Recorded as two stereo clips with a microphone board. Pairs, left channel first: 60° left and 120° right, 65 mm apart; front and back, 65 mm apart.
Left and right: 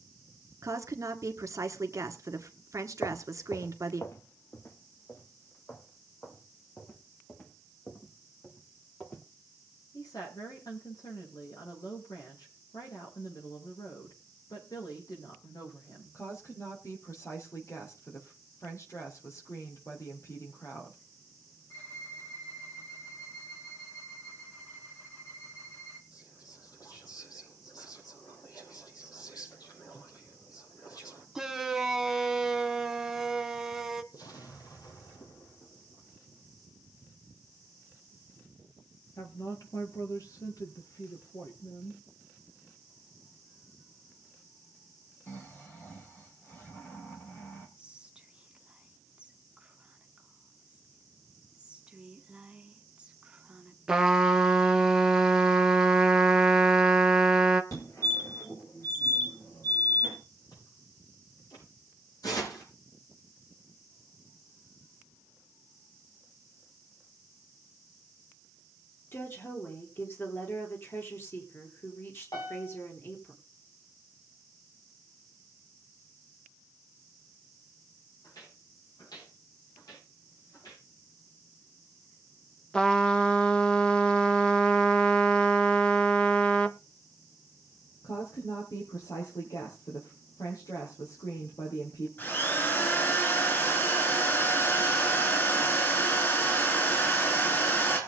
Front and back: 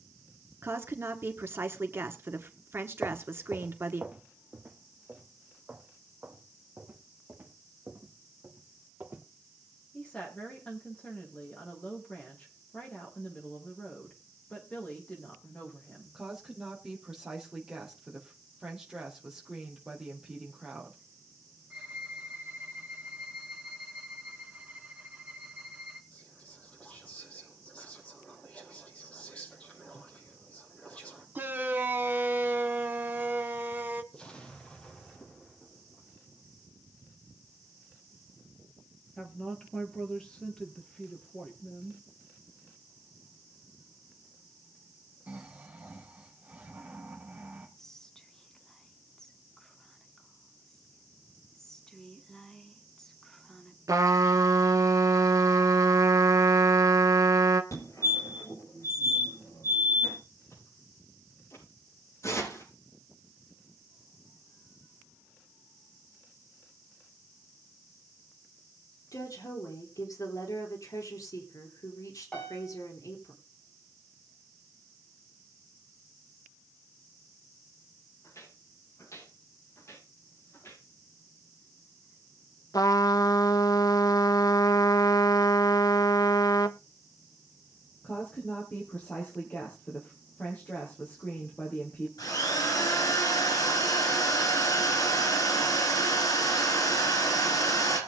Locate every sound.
0.6 s a woman speaking: 140° right, 1.9 m
3.0 s footsteps: 95° left, 0.7 m; by 9.2 s 120° left, 5.5 m
9.9 s a woman speaking: 70° left, 7 m
16.1 s a woman speaking: 100° left, 4.5 m
21.7 s a violin: 110° left, 4.5 m
26.1 s whispering: 70° left, 6.5 m
31.4 s a shout: 160° left, 1.1 m
34.1 s an explosion: 75° left, 3 m
39.2 s a woman speaking: 80° left, 3.5 m
45.3 s snoring: 110° left, 5 m
47.8 s whispering: 70° right, 1.7 m
53.9 s a trumpet: 160° left, 1.3 m
57.7 s a fire alarm: 35° left, 7.5 m
60.5 s chewing: 45° left, 9.5 m
62.2 s tearing paper: 45° left, 6.5 m
69.1 s a woman speaking: 15° left, 3.5 m
72.3 s a piano: 75° left, 4 m
78.2 s footsteps: 40° left, 8 m; by 80.8 s 50° left, 9 m
82.7 s a trumpet: 15° right, 0.8 m
88.0 s a woman speaking: 65° left, 4 m
92.2 s a drill: 5° left, 5.5 m